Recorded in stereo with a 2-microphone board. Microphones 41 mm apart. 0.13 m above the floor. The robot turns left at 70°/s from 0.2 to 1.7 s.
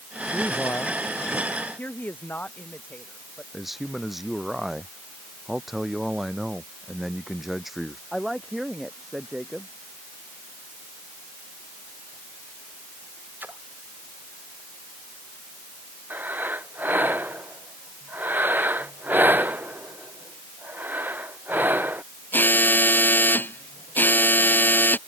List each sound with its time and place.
0.3 s a man speaking: 135° left; by 1.0 s 90° left
1.8 s a woman speaking: 50° left (ahead or behind)
3.5 s a man speaking: 5° right (ahead or behind)
8.1 s a woman speaking: 5° right (ahead or behind)
13.4 s a splash: 45° right (ahead or behind)
16.1 s breathing: 50° right (ahead or behind)
22.3 s an alarm: 50° left (ahead or behind)